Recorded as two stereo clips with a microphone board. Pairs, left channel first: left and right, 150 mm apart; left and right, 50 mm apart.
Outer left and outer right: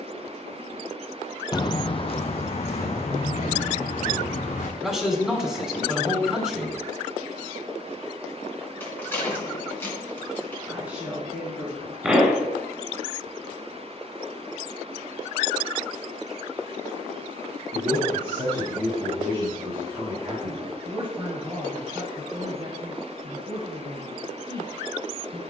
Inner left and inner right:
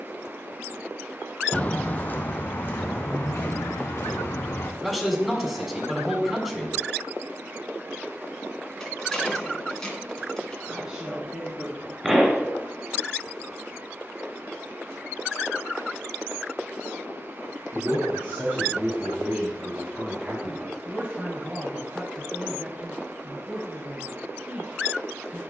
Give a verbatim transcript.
Russia is not a city, but a whole country. The world has such a beautiful vision for becoming happy.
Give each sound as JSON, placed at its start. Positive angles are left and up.
{"t": 1.5, "sound": "footsteps", "side_deg": 30, "distance_m": 0.6}
{"t": 4.8, "sound": "a man speaking", "side_deg": -5, "distance_m": 1.8}
{"t": 8.8, "sound": "a rattle", "side_deg": 15, "distance_m": 2.5}
{"t": 10.7, "sound": "a woman speaking", "side_deg": -10, "distance_m": 2.0}
{"t": 12.0, "sound": "a pop", "side_deg": -5, "distance_m": 3.0}
{"t": 17.7, "sound": "a man speaking", "side_deg": -40, "distance_m": 3.0}
{"t": 20.9, "sound": "a man speaking", "side_deg": -35, "distance_m": 1.2}